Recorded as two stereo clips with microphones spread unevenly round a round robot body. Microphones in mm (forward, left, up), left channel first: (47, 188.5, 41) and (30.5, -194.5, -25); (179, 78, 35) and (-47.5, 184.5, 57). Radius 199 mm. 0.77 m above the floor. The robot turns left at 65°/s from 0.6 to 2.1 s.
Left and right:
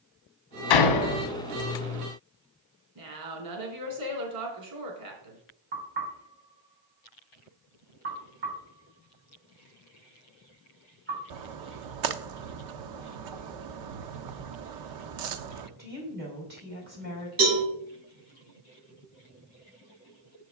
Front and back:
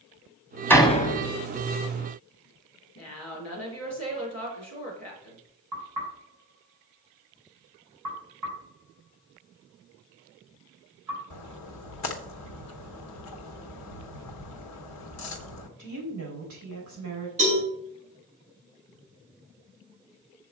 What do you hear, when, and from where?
0.7 s a door slam: 55° left, 1.0 m; by 1.4 s 15° left, 1.0 m
3.0 s a woman speaking: 70° right, 3 m
5.7 s knocking: 155° right, 3.5 m
11.3 s a splash: 55° right, 0.8 m
15.8 s a woman speaking: 155° right, 4 m
17.4 s a cowbell: 130° right, 5 m